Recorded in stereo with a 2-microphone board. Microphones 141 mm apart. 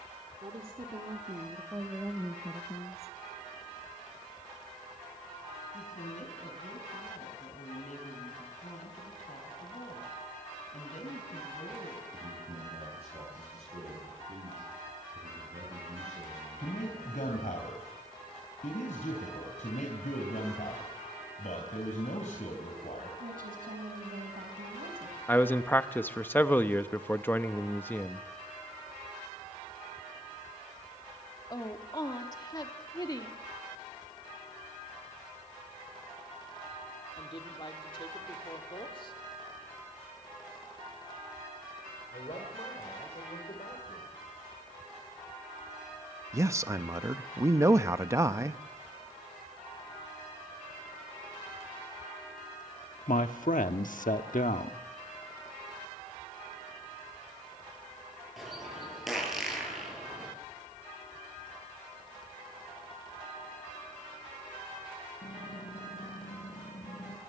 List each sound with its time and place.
0.4 s a woman speaking: 40° right (ahead or behind), 2 m; by 3.1 s 50° left (ahead or behind), 1.1 m
5.7 s a woman speaking: 65° left (ahead or behind), 7 m
12.1 s a man speaking: 45° right (ahead or behind), 9.5 m
16.6 s a man speaking: 60° left (ahead or behind), 3.5 m
23.2 s a woman speaking: 85° right, 5 m
25.3 s a man speaking: 15° left (ahead or behind), 0.8 m
31.5 s a woman speaking: 30° left (ahead or behind), 1.5 m
37.2 s a woman speaking: 35° left (ahead or behind), 2.5 m
42.1 s a man speaking: 55° left (ahead or behind), 3.5 m
46.3 s a man speaking: 20° right (ahead or behind), 0.6 m
53.1 s a man speaking: 70° left (ahead or behind), 1.1 m
58.4 s a bird: centre (ahead or behind), 9.5 m
65.2 s typing on a keyboard: 60° left (ahead or behind), 1.9 m